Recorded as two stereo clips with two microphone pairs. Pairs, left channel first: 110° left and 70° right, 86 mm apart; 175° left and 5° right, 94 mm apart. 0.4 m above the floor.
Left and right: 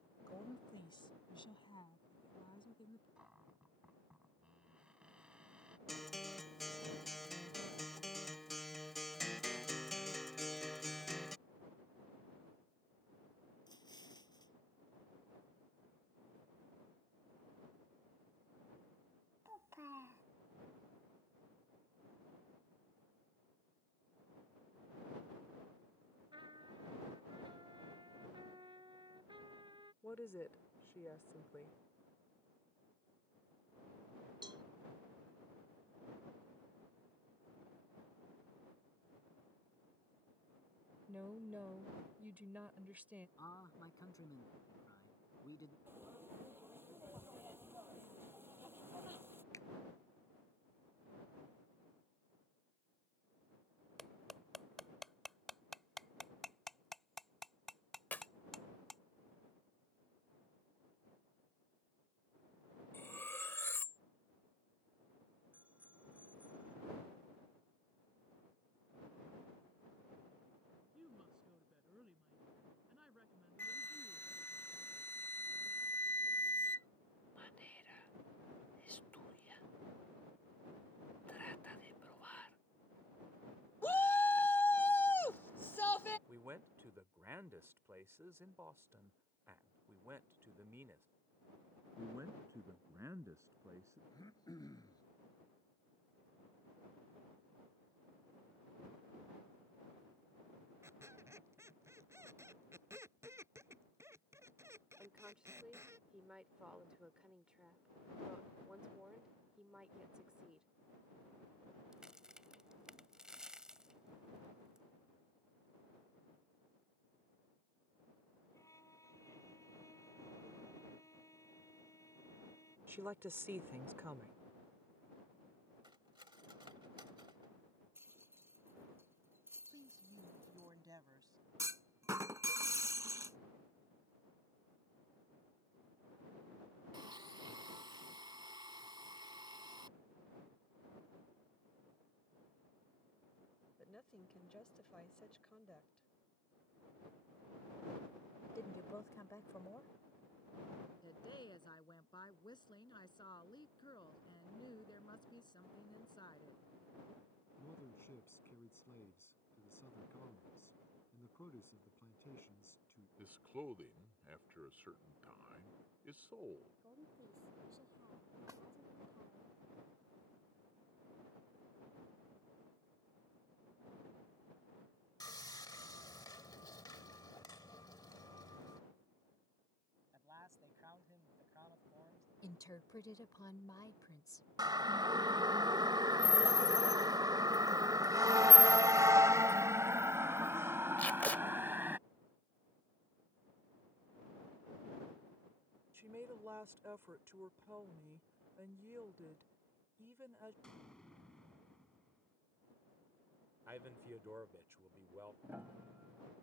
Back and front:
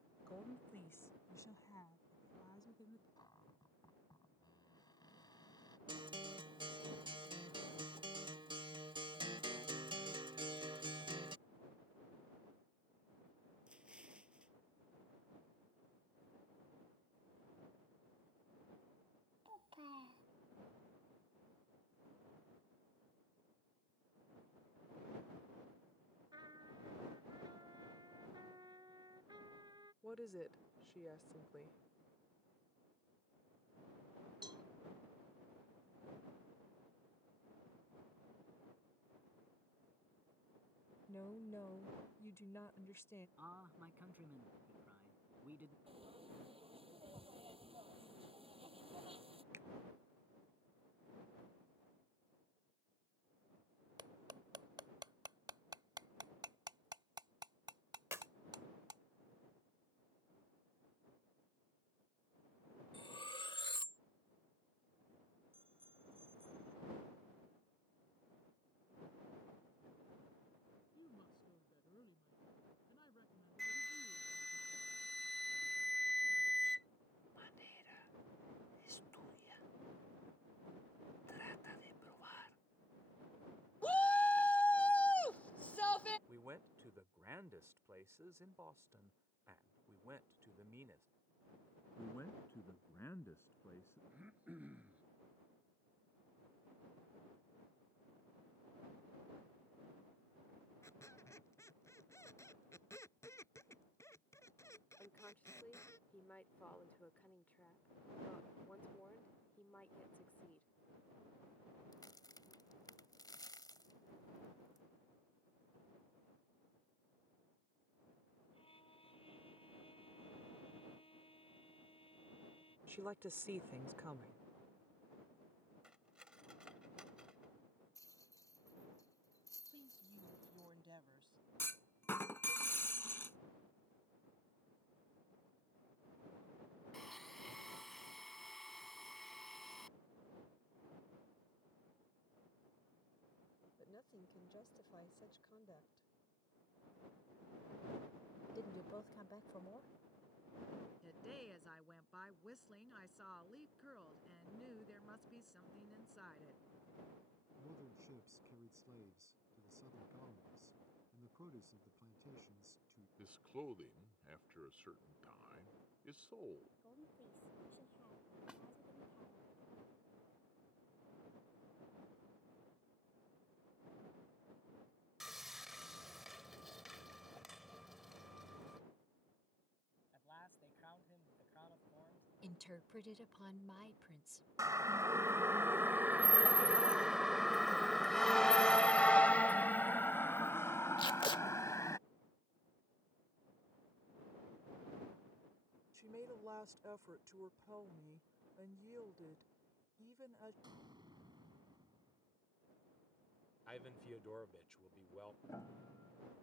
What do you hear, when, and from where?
0.3 s a woman speaking: 95° left; by 3.1 s 135° left
3.2 s a cupboard door: 145° right
5.9 s a guitar: 25° left
13.7 s an explosion: 75° left
19.4 s a child speaking: 10° right
26.3 s a trumpet: 45° right
30.0 s a woman speaking: 90° left
34.4 s a cowbell: 40° right
41.1 s a woman speaking: 135° right
43.4 s a man speaking: 65° left
45.9 s frying: 5° right
49.5 s a finger snap: 60° left
54.0 s cutlery clinking: 25° left
58.1 s a clap: 50° left
62.9 s cutlery clinking: 170° left
65.5 s a bicycle bell: 5° left
70.9 s a woman speaking: 150° right
73.6 s a flute: 95° left
77.3 s whispering: 165° left
83.8 s a shout: 130° left
86.3 s a man speaking: 40° right
92.0 s a man speaking: 125° right
94.1 s throat clearing: 70° left
100.8 s a squeak: 125° right
105.0 s a woman speaking: 135° right
111.9 s a crack: 150° right
118.5 s a violin: 165° left
122.9 s a woman speaking: 45° right
125.8 s cutlery clinking: 85° right
128.0 s a rattle: 130° right
129.7 s a woman speaking: 30° right
131.6 s a clunk: 120° right
136.9 s a blender: 100° right
143.8 s a woman speaking: 170° right
148.6 s a woman speaking: 155° left
151.0 s a woman speaking: 80° left
157.6 s a man speaking: 50° left
163.2 s a man speaking: 55° right
166.8 s a woman speaking: 115° right
168.5 s a splash: 80° right
175.2 s sawing: 80° left
180.1 s a man speaking: 120° right
182.4 s a woman speaking: 85° left
184.6 s a siren: 50° right; by 192.0 s 135° right
191.0 s tape being pulled: straight behind
195.9 s a woman speaking: 30° right
200.6 s an explosion: 30° left
203.7 s a man speaking: 110° right
205.4 s a piano: 135° right